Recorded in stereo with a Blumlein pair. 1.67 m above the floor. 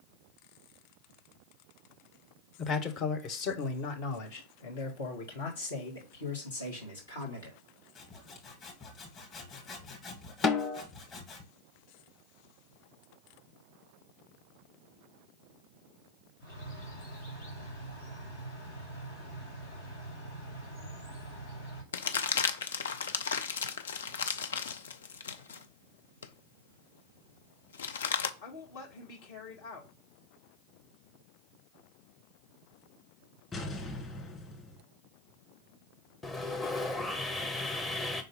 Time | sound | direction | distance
2.6 | a man speaking | 25° left | 1.2 m
8.0 | sawing | 30° left | 2.5 m
10.4 | a snare drum | 25° left | 1.5 m
16.4 | a bird | 70° left | 3.5 m
21.9 | crumpling | 65° left | 0.6 m
28.4 | a woman speaking | 50° left | 1.8 m
33.5 | an explosion | 15° left | 2 m
36.2 | sawing | 10° left | 0.9 m